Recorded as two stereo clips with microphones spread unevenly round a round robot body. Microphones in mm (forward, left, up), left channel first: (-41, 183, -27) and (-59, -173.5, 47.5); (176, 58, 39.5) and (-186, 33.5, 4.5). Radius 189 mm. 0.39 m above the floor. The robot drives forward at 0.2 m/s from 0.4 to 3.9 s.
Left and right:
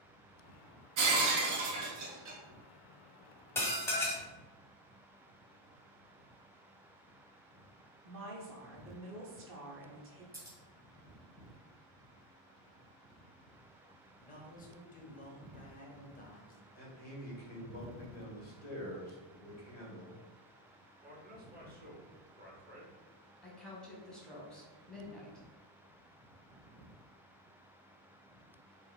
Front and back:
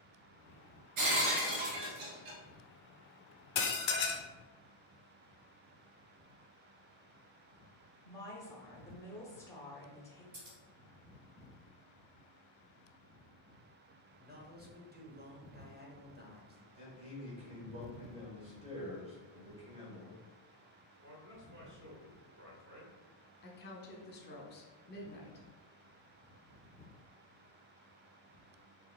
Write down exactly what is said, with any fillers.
Mizar, the middle star in the table. None of us would do long, diagonal dives. And Amy came walking down the stairs with a candle. Well, that's my soul, right, right? I counted the strokes. Midnight.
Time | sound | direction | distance
1.0 | breaking glass | 130° right | 1.2 m
3.5 | dishes clattering | 30° left | 0.8 m
8.0 | a woman speaking | 80° right | 1.0 m
10.3 | scissors | 175° right | 2 m
14.2 | a man speaking | 135° left | 1.2 m
16.8 | a man speaking | 125° left | 1.8 m
21.0 | a man speaking | 160° right | 1.2 m
23.4 | a woman speaking | 35° left | 0.9 m